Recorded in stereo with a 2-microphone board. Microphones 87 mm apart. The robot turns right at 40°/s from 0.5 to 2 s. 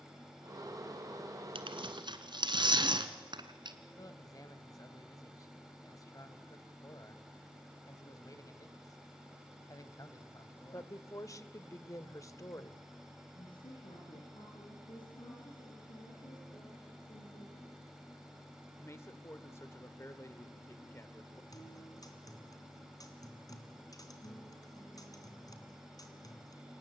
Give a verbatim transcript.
We'll examine these other lizards on the surrounding cliff before her, and she was waiting at gates, having come to the top floor. But before she could begin her story, Mason forth in search of a fair lady he can get her for.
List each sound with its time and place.
1.6 s tearing paper: 80° right, 1.8 m; by 3.8 s 60° right (ahead or behind), 1.8 m
4.0 s a man speaking: 45° left (ahead or behind), 1.8 m
10.7 s a woman speaking: 40° left (ahead or behind), 1.3 m
13.3 s a woman speaking: 70° left (ahead or behind), 6 m
14.9 s a woman speaking: 60° left (ahead or behind), 6.5 m
18.8 s a man speaking: 30° left (ahead or behind), 1.4 m
21.5 s a guitar: 45° left (ahead or behind), 3 m